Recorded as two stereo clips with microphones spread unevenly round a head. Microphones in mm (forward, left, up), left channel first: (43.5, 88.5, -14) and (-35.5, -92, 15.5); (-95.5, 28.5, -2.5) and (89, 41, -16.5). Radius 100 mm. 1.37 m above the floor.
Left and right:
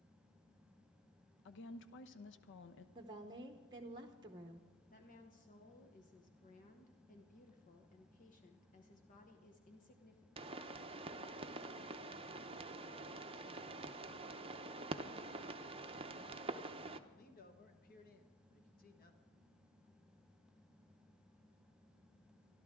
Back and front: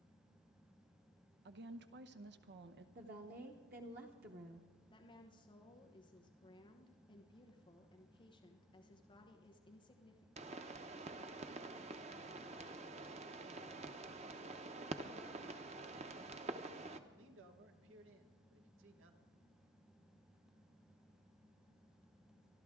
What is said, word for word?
Again, twice in this poem. It the valet then left the room. That man's soul is as grand and beautiful and patient as his body is insignificant. Leaned over and peered in. They could see nothing.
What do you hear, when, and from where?
1.4 s a woman speaking: 35° left, 0.9 m
3.0 s a woman speaking: 45° right, 0.8 m
4.9 s a woman speaking: 120° left, 1.0 m
10.4 s a pop: 55° right, 0.6 m
17.1 s a man speaking: 20° left, 1.4 m